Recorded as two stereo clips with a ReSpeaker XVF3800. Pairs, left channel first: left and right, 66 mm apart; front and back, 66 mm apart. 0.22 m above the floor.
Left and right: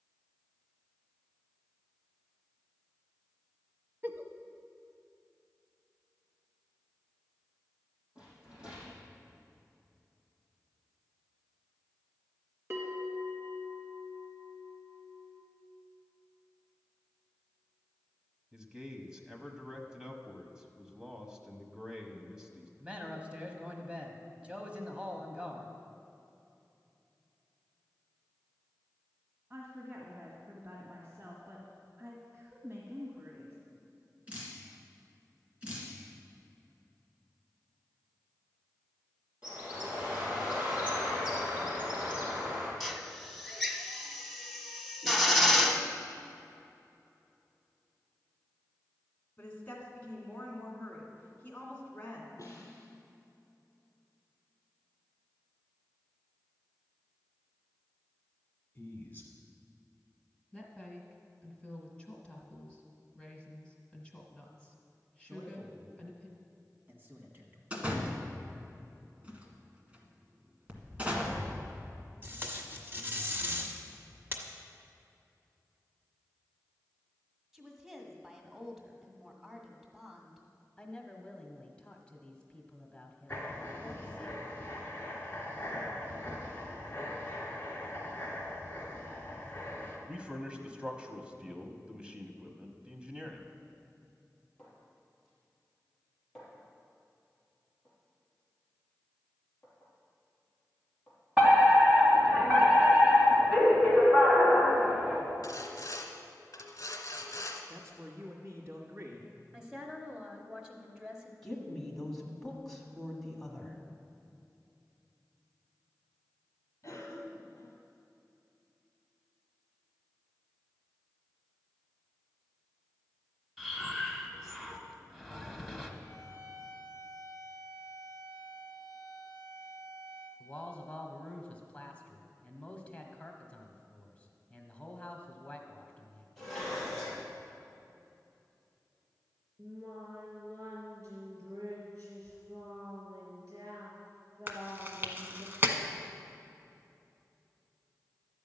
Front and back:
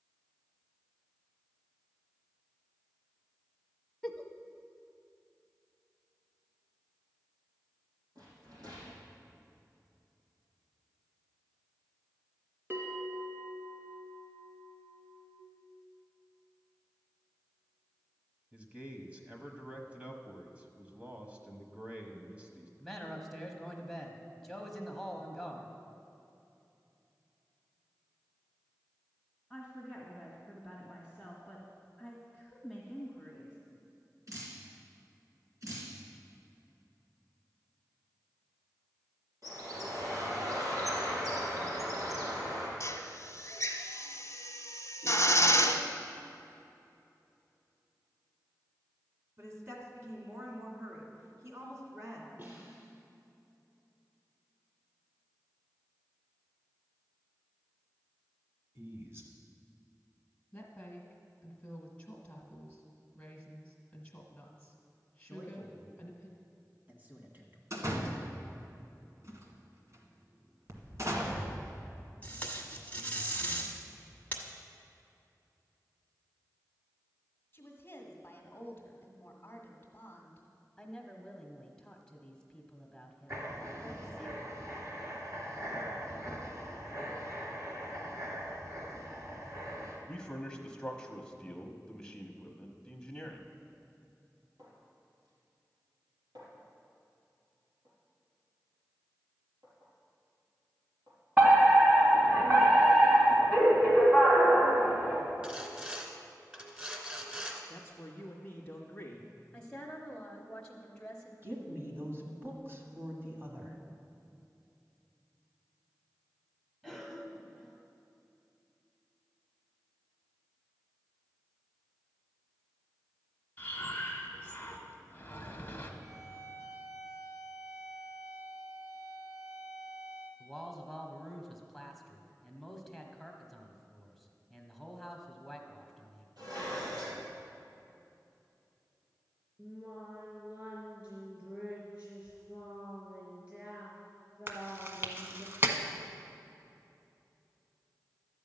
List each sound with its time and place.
4.0 s a giggle: 75° right, 0.6 m
8.2 s a rattle: 160° right, 4 m
12.7 s a bell: 130° right, 2 m
18.5 s a man speaking: 145° right, 1.1 m
22.8 s a man speaking: 75° right, 1.1 m
29.5 s a woman speaking: 110° right, 1.7 m
34.3 s dripping: 155° right, 3 m
39.4 s a bird: 150° right, 3.5 m
42.8 s a drill: straight ahead, 0.8 m
49.4 s a woman speaking: 150° left, 2 m
52.4 s a snare drum: 125° left, 3.5 m
58.8 s a man speaking: 145° left, 1.9 m
60.5 s a woman speaking: 35° left, 1.6 m
65.3 s a man speaking: 130° right, 1.8 m
67.7 s a door slam: 155° right, 1.5 m
72.2 s tape being pulled: 55° right, 1.3 m
77.5 s a woman speaking: 15° right, 1.5 m
80.8 s a woman speaking: 50° left, 1.0 m
83.3 s writing: 150° left, 2 m
90.1 s a man speaking: 50° right, 0.9 m
94.6 s a clink: 170° left, 3 m
101.4 s a fire alarm: 145° right, 2.5 m
105.4 s sawing: 110° left, 1.3 m
107.7 s a man speaking: 70° right, 1.2 m
109.5 s a woman speaking: 40° right, 1.0 m
111.4 s a woman speaking: 175° left, 1.8 m
116.8 s a cough: 105° left, 1.4 m
123.6 s breathing: 5° right, 1.2 m
126.0 s a violin: 140° left, 2.5 m
130.4 s a man speaking: 80° left, 1.0 m
136.4 s dishes clattering: 175° left, 3.5 m
139.6 s singing: 115° right, 4 m
144.5 s chewing: 135° right, 0.8 m